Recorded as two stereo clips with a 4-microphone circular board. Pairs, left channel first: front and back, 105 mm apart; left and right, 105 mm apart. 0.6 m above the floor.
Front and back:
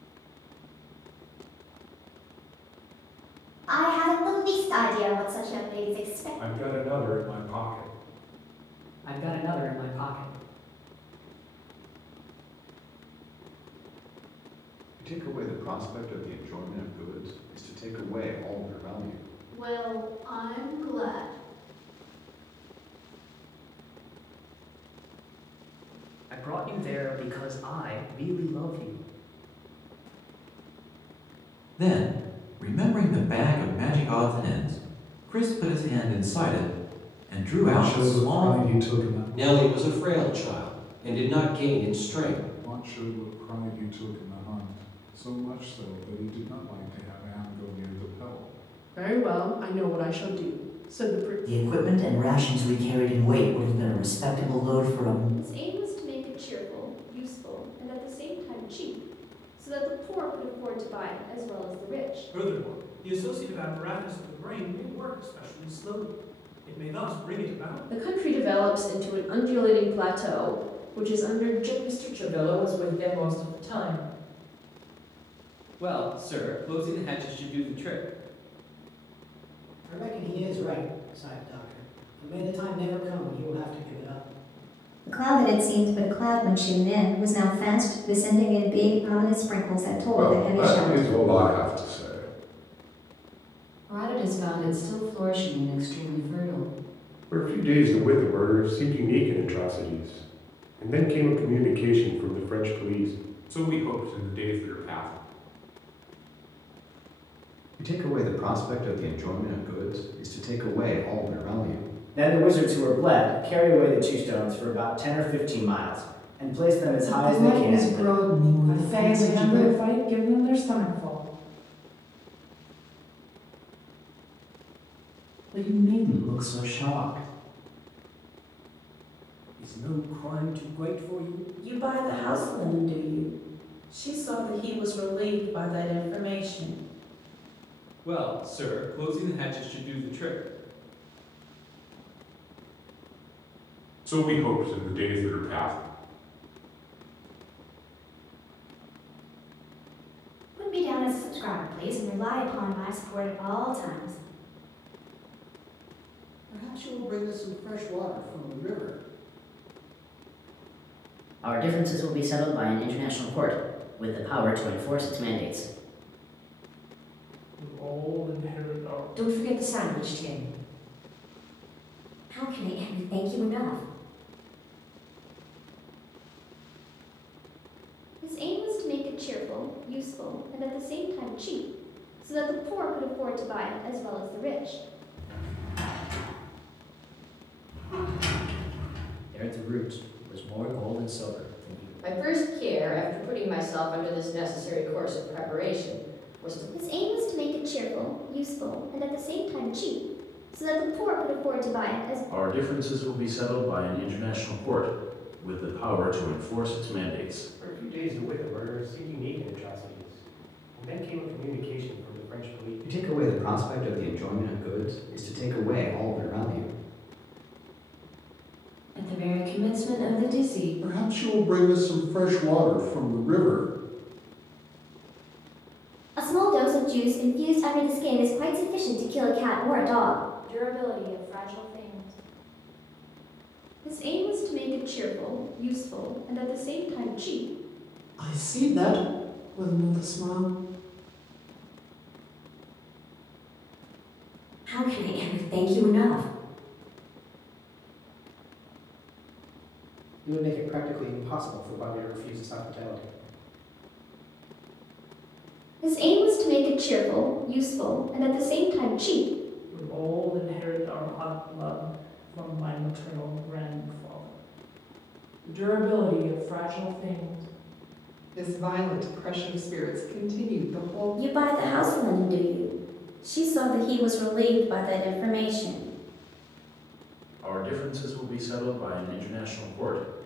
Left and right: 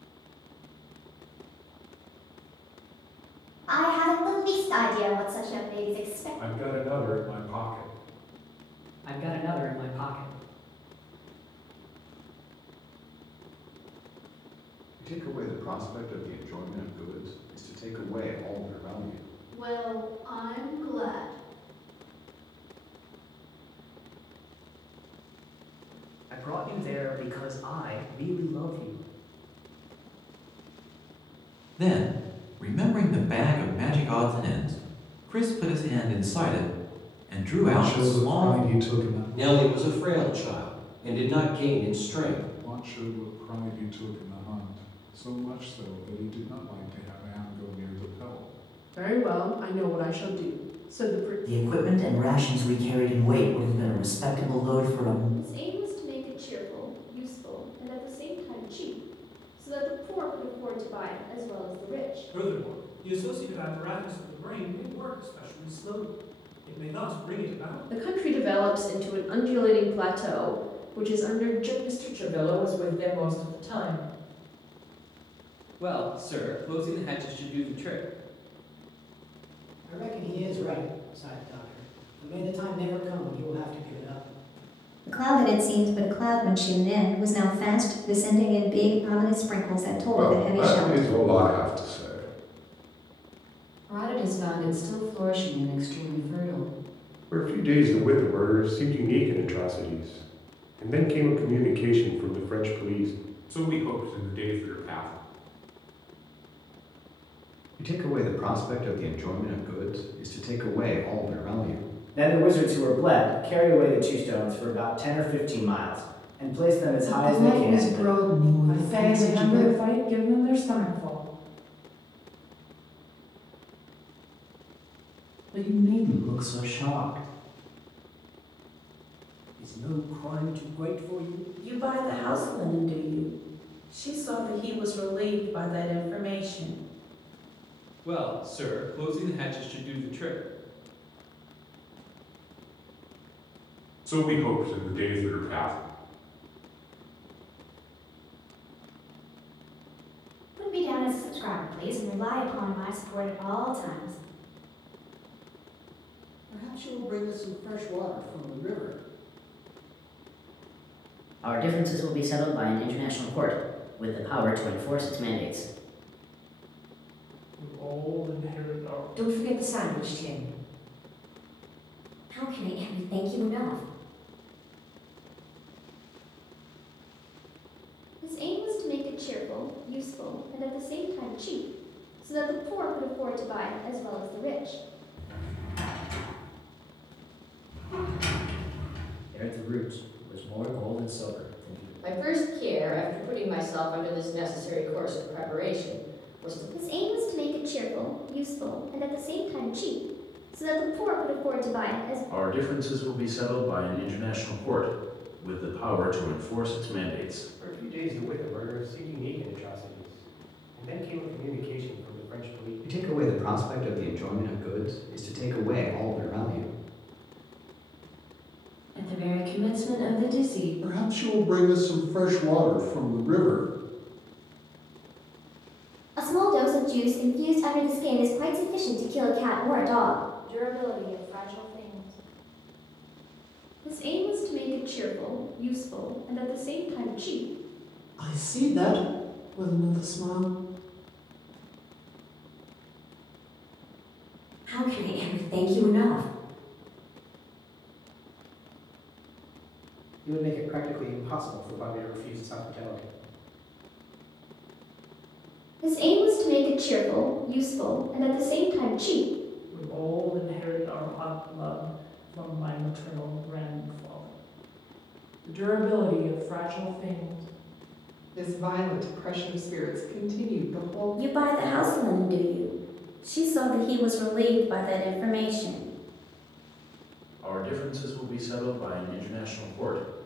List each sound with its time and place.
3.7 s a woman speaking: 125° left, 0.9 m
6.4 s a man speaking: 105° left, 1.4 m
9.1 s a man speaking: 15° left, 0.7 m
15.0 s a man speaking: 110° left, 0.8 m
19.5 s a woman speaking: 135° right, 1.3 m
26.3 s a man speaking: 75° left, 0.6 m
31.8 s a man speaking: straight ahead, 0.6 m
37.6 s a man speaking: 15° left, 0.9 m
39.3 s a man speaking: 105° left, 1.3 m
42.6 s a man speaking: 170° left, 0.8 m
49.0 s a woman speaking: 80° left, 0.6 m
51.4 s a man speaking: 170° right, 1.9 m
55.4 s a woman speaking: 95° left, 0.8 m
62.3 s a man speaking: 100° left, 0.9 m
67.9 s a woman speaking: 160° left, 0.6 m
71.8 s a woman speaking: 60° left, 1.2 m
75.8 s a man speaking: 55° left, 0.6 m
79.9 s a man speaking: 175° left, 1.6 m
85.1 s a woman speaking: 10° left, 0.7 m
90.2 s a man speaking: 5° left, 0.6 m
93.9 s a woman speaking: 170° right, 1.6 m
97.3 s a man speaking: 15° left, 0.6 m
103.5 s a man speaking: 40° left, 0.6 m
107.8 s a man speaking: 160° left, 0.6 m
112.2 s a man speaking: 140° left, 1.2 m
117.1 s a woman speaking: 160° right, 0.6 m
118.7 s a woman speaking: 160° right, 1.4 m
125.5 s a woman speaking: 165° right, 1.1 m
129.6 s a man speaking: 135° right, 0.6 m
131.6 s a woman speaking: 165° right, 1.6 m
138.1 s a man speaking: 15° left, 0.7 m
144.1 s a man speaking: 120° left, 1.3 m
150.6 s a woman speaking: 90° left, 1.0 m
156.5 s a man speaking: 120° left, 0.8 m
161.4 s a man speaking: 135° left, 0.6 m
167.6 s a woman speaking: 120° left, 0.9 m
169.2 s a woman speaking: 60° left, 1.0 m
172.3 s a woman speaking: 60° right, 0.7 m
178.2 s a woman speaking: 105° left, 0.7 m
185.2 s a drawer: 130° left, 1.4 m
189.3 s a man speaking: 100° left, 0.5 m
192.0 s a woman speaking: 105° right, 1.1 m
196.7 s a woman speaking: 145° right, 0.7 m
202.3 s a man speaking: 175° left, 0.9 m
207.6 s a man speaking: 130° right, 1.2 m
212.8 s a man speaking: 20° right, 0.7 m
218.9 s a woman speaking: 55° left, 1.0 m
220.8 s a man speaking: 125° right, 0.7 m
226.2 s a woman speaking: 120° right, 0.8 m
230.4 s a woman speaking: 90° right, 0.9 m
233.8 s a woman speaking: 40° left, 0.6 m
238.2 s a woman speaking: 95° left, 1.2 m
244.7 s a woman speaking: 85° right, 1.3 m
250.2 s a man speaking: 155° left, 1.0 m
255.8 s a woman speaking: 120° left, 1.3 m
259.7 s a woman speaking: 125° left, 1.1 m
265.5 s a woman speaking: 175° left, 0.8 m
268.3 s a woman speaking: 110° left, 1.5 m
271.2 s a woman speaking: 150° right, 0.7 m
277.4 s a man speaking: 120° left, 1.2 m